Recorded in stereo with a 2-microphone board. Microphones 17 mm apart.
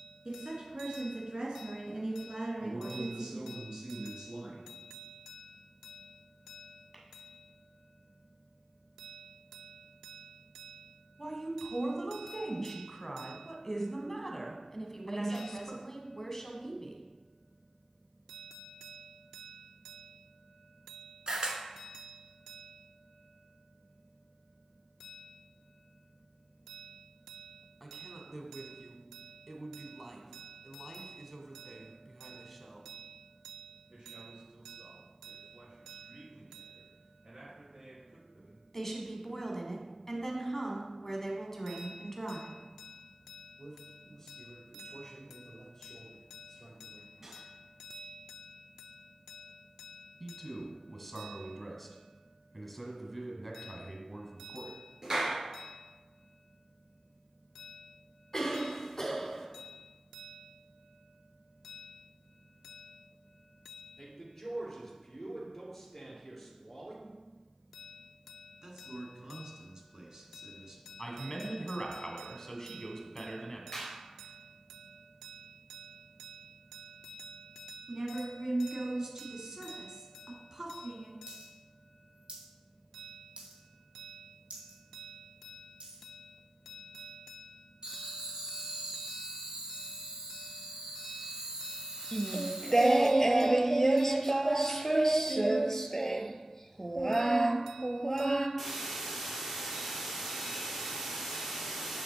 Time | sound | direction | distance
0.2 | a woman speaking | 55° right (ahead or behind) | 2.5 m
2.6 | a man speaking | 35° right (ahead or behind) | 3 m
6.9 | tapping | 5° right (ahead or behind) | 1.6 m
11.2 | a woman speaking | 15° left (ahead or behind) | 1.0 m
14.7 | a woman speaking | 20° left (ahead or behind) | 1.0 m
21.3 | a camera shutter | 55° right (ahead or behind) | 1.5 m
27.8 | a man speaking | centre (ahead or behind) | 1.1 m
33.9 | a man speaking | 65° right (ahead or behind) | 3.5 m
38.7 | a woman speaking | 15° left (ahead or behind) | 1.3 m
43.6 | a man speaking | 25° left (ahead or behind) | 3.5 m
47.1 | a whoosh | 25° right (ahead or behind) | 3 m
50.2 | a man speaking | centre (ahead or behind) | 1.5 m
55.0 | a clap | 25° right (ahead or behind) | 3 m
58.3 | a cough | 20° left (ahead or behind) | 1.4 m
64.0 | a man speaking | 15° left (ahead or behind) | 2.5 m
68.6 | a man speaking | 40° right (ahead or behind) | 1.7 m
71.0 | a man speaking | 25° left (ahead or behind) | 1.0 m
73.7 | a clap | 25° left (ahead or behind) | 3 m
77.9 | a woman speaking | 35° right (ahead or behind) | 1.5 m
81.3 | a dropped coin | 60° right (ahead or behind) | 2.0 m
87.8 | laughter | 45° right (ahead or behind) | 2.5 m
92.1 | singing | 15° left (ahead or behind) | 0.7 m
98.6 | a hiss | 5° left (ahead or behind) | 4 m